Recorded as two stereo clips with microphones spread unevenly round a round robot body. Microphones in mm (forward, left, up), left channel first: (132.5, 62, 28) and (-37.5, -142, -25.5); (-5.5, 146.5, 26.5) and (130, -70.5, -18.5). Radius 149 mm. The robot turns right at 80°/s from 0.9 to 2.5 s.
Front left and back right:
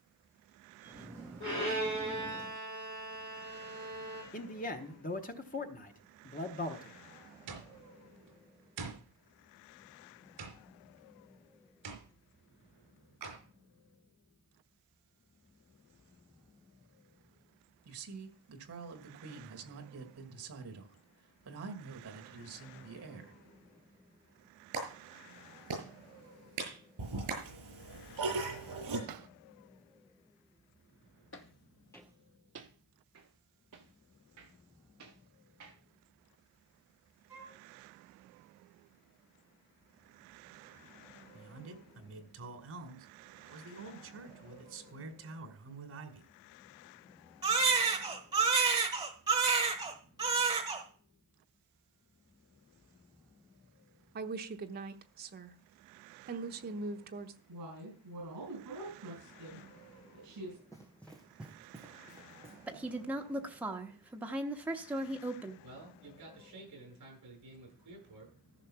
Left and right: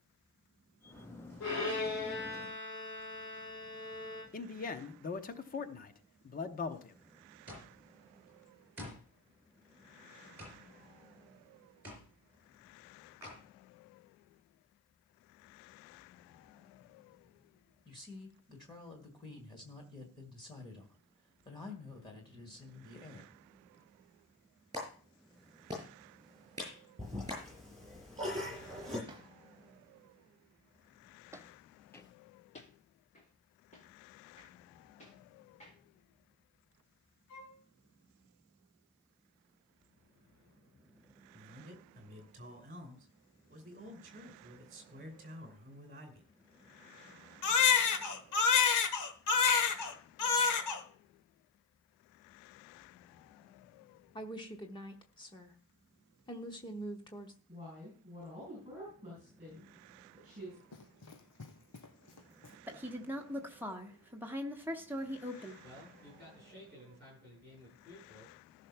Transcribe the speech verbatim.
In the end, though it took a fortnight, blood bubbled him. You see, the trial of the Queen has not yet been decided on, but I know that it is in the air. Beyond it, amid tall elms, was the old church with its square tower hung with ivy. I wish you good night, sir. And Lucian moved towards... Why, what all the world must think. She is... But he did not look far, for behind the first door he opened... Well, you've got to shake it in time for the game with Clearport.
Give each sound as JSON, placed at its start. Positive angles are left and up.
{"t": 1.4, "sound": "a violin", "azimuth_deg": 95, "distance_m": 7.5}
{"t": 4.3, "sound": "a man speaking", "azimuth_deg": 95, "distance_m": 0.8}
{"t": 7.5, "sound": "an alarm clock", "azimuth_deg": -145, "distance_m": 3.5}
{"t": 13.2, "sound": "a clap", "azimuth_deg": -140, "distance_m": 8.0}
{"t": 17.9, "sound": "a woman speaking", "azimuth_deg": -160, "distance_m": 1.7}
{"t": 24.7, "sound": "a clap", "azimuth_deg": -135, "distance_m": 6.5}
{"t": 27.0, "sound": "a toilet flushing", "azimuth_deg": -135, "distance_m": 6.5}
{"t": 29.1, "sound": "a drawer", "azimuth_deg": -135, "distance_m": 0.8}
{"t": 31.3, "sound": "footsteps", "azimuth_deg": 25, "distance_m": 1.0}
{"t": 37.3, "sound": "a violin", "azimuth_deg": 150, "distance_m": 3.5}
{"t": 41.3, "sound": "a man speaking", "azimuth_deg": -115, "distance_m": 2.0}
{"t": 47.4, "sound": "a baby crying", "azimuth_deg": 155, "distance_m": 1.2}
{"t": 54.1, "sound": "a woman speaking", "azimuth_deg": -160, "distance_m": 0.9}
{"t": 57.5, "sound": "a woman speaking", "azimuth_deg": -135, "distance_m": 4.5}
{"t": 60.7, "sound": "running footsteps", "azimuth_deg": 125, "distance_m": 1.4}
{"t": 62.7, "sound": "a woman speaking", "azimuth_deg": -95, "distance_m": 1.0}
{"t": 65.6, "sound": "a man speaking", "azimuth_deg": -155, "distance_m": 9.5}